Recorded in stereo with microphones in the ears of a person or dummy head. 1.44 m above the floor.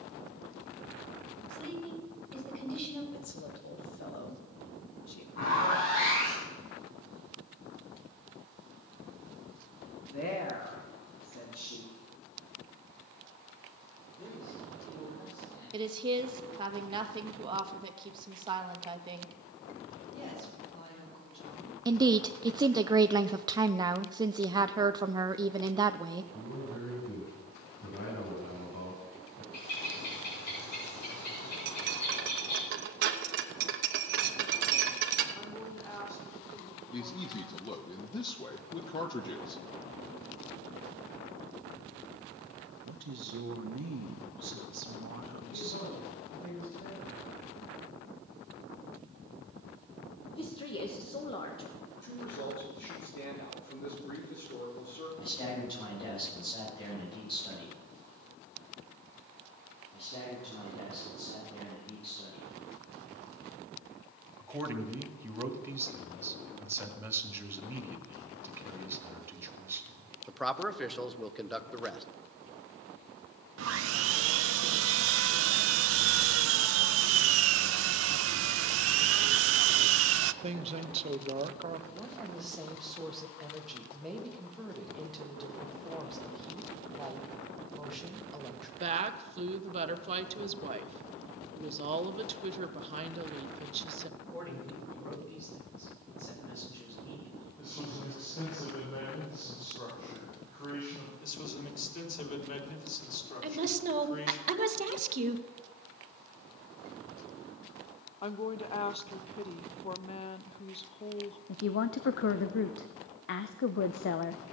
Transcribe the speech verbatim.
Sleeping is the condition of excellent old fellow. She... There, said she. It is his having nothing to offer that keeps him silent, I think. Yes, replied Uncle John. Indeed, it seemed a great length of time now since he had heard from her even in that way. You are very good, but I know what I'm about. It's easy to load in this way with cartridges. What is your name, Sir Smiles? History is so large. Two results should stand out from this brief historical survey. I staggered to my desk and sat there in a deep study. I staggered to my desk and sat there in a deep study. Accordingly, he wrote these things and sent messengers immediately to carry his letter to Jerusalem. The proper officials will conduct the rest. Things ain't so dark, are they? What and the same source of energy may be converted into the different forms of heat, light, motion, electric. Back flew the butterfly to his wife. He was all of a twitter behind a leaf, and she said, accordingly, he wrote these things and sent messengers immediately. This was an extensive and magnificent structure. Creation of... This was an extensive and magnificent structure. I must know. Creation... I must ask you. I'm going to ask your pity for a man whose whole... If you want to procure the root, ask a wood seller.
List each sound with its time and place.
1.5 s a woman speaking: 5° left (ahead or behind), 7 m
3.1 s a woman speaking: 75° left (ahead or behind), 2.5 m
5.3 s a zipper: 55° left (ahead or behind), 8.5 m
10.1 s a woman speaking: 50° left (ahead or behind), 2.5 m
14.2 s a man speaking: 20° left (ahead or behind), 6.5 m
15.7 s a woman speaking: 30° right (ahead or behind), 1.5 m
20.1 s a woman speaking: 35° left (ahead or behind), 8 m
21.9 s a woman speaking: 20° right (ahead or behind), 0.5 m
26.3 s a man speaking: 65° left (ahead or behind), 9 m
29.5 s a bird: 65° left (ahead or behind), 5.5 m
31.6 s cutlery clinking: 60° right (ahead or behind), 1.0 m
35.4 s a woman speaking: 20° left (ahead or behind), 5 m
36.9 s a man speaking: 25° left (ahead or behind), 1.1 m
42.9 s a woman speaking: 70° right (ahead or behind), 0.9 m
45.5 s a man speaking: 50° left (ahead or behind), 9 m
50.3 s a woman speaking: 30° left (ahead or behind), 1.6 m
52.0 s a man speaking: 65° left (ahead or behind), 5.5 m
55.2 s a man speaking: 30° left (ahead or behind), 8.5 m
59.9 s a man speaking: 35° left (ahead or behind), 4 m
64.4 s a man speaking: 15° right (ahead or behind), 1.9 m
70.3 s a man speaking: centre (ahead or behind), 1.0 m
73.6 s sawing: 85° right, 0.5 m
80.4 s a man speaking: 35° right (ahead or behind), 1.0 m
81.9 s a woman speaking: centre (ahead or behind), 2.5 m
88.8 s a woman speaking: 40° right (ahead or behind), 1.2 m
94.2 s a man speaking: 15° left (ahead or behind), 6.5 m
97.6 s a man speaking: 30° left (ahead or behind), 5 m
101.2 s a man speaking: 45° left (ahead or behind), 3 m
103.4 s a woman speaking: 45° right (ahead or behind), 1.5 m
108.2 s a woman speaking: 30° left (ahead or behind), 0.7 m
111.5 s a woman speaking: 65° left (ahead or behind), 0.6 m